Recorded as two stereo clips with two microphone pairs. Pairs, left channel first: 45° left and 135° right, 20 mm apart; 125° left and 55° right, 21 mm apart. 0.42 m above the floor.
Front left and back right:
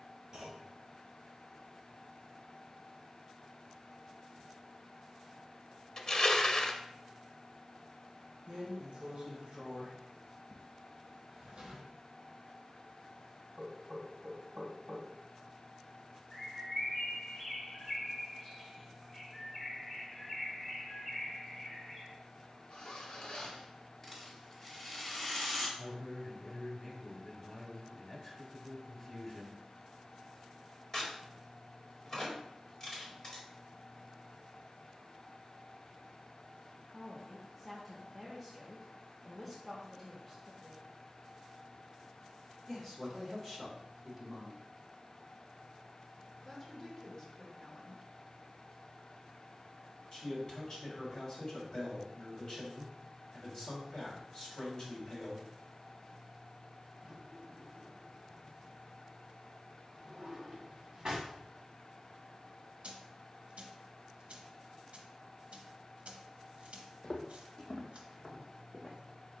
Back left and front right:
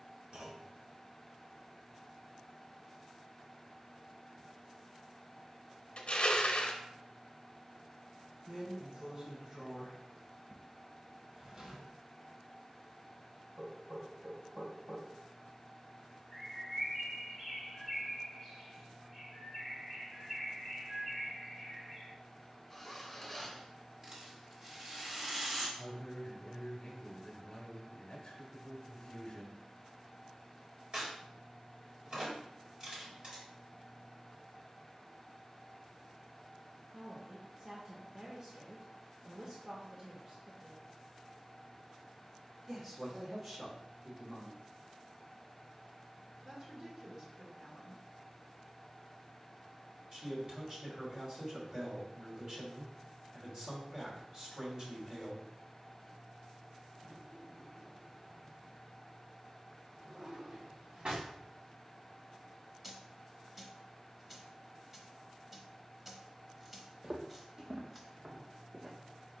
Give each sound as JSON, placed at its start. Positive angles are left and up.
{"t": 0.3, "sound": "a clunk", "azimuth_deg": -70, "distance_m": 2.5}
{"t": 6.0, "sound": "crushing", "azimuth_deg": 100, "distance_m": 0.5}
{"t": 8.5, "sound": "a drawer", "azimuth_deg": -100, "distance_m": 2.0}
{"t": 13.6, "sound": "knocking", "azimuth_deg": -85, "distance_m": 2.0}
{"t": 16.3, "sound": "a bird", "azimuth_deg": 5, "distance_m": 1.2}
{"t": 22.7, "sound": "a zipper", "azimuth_deg": 35, "distance_m": 1.2}
{"t": 24.0, "sound": "a rattle", "azimuth_deg": -20, "distance_m": 1.4}
{"t": 25.8, "sound": "a man speaking", "azimuth_deg": 105, "distance_m": 0.9}
{"t": 30.9, "sound": "a crack", "azimuth_deg": -15, "distance_m": 1.9}
{"t": 36.9, "sound": "a woman speaking", "azimuth_deg": -40, "distance_m": 0.8}
{"t": 42.7, "sound": "a man speaking", "azimuth_deg": -45, "distance_m": 1.6}
{"t": 46.5, "sound": "a woman speaking", "azimuth_deg": -10, "distance_m": 1.3}
{"t": 50.1, "sound": "a man speaking", "azimuth_deg": -5, "distance_m": 2.5}
{"t": 57.0, "sound": "a drawer", "azimuth_deg": -70, "distance_m": 2.0}
{"t": 62.8, "sound": "a dropped coin", "azimuth_deg": -130, "distance_m": 0.8}
{"t": 67.0, "sound": "footsteps", "azimuth_deg": -5, "distance_m": 0.7}